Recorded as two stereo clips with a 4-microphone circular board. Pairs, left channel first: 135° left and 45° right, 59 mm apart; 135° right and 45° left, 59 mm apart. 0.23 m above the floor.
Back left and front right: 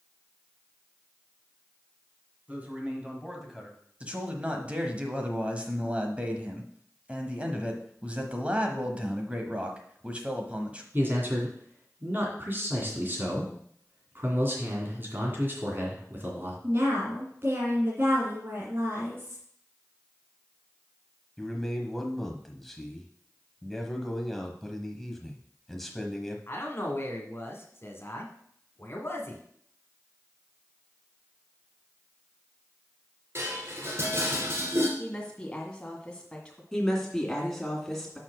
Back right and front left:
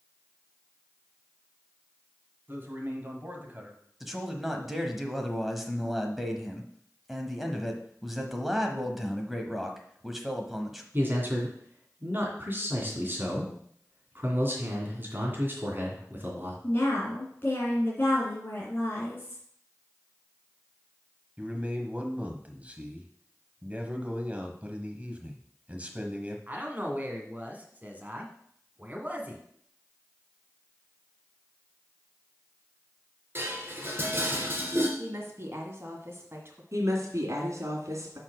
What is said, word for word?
Those who remained on board the cutter. The troll did not dare to do otherwise than the lad bade him, and the end of it was that the lad rolled down a great rock, which fell upon the troll. He has answered, "Not precisely so." Primrose hand has gone to his forehead with a laugh. Now they are in the valley where it lies. He remained one month in sea, never going out but in the evening, and spending it. I don't know where he was, says I. Where was he? He must be at his office by twelve. He must be at his office by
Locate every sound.
2.5 s a man speaking: 5° left, 1.9 m; by 3.8 s 50° left, 1.4 m
4.0 s a man speaking: 35° right, 1.0 m
10.9 s a man speaking: straight ahead, 2.5 m
16.6 s a woman speaking: 90° right, 2.5 m
21.4 s a man speaking: 55° left, 1.1 m
26.5 s a man speaking: 100° left, 1.7 m
33.4 s dishes clattering: 5° right, 2.5 m
35.0 s a woman speaking: 65° left, 1.9 m
36.7 s a woman speaking: 50° left, 2.5 m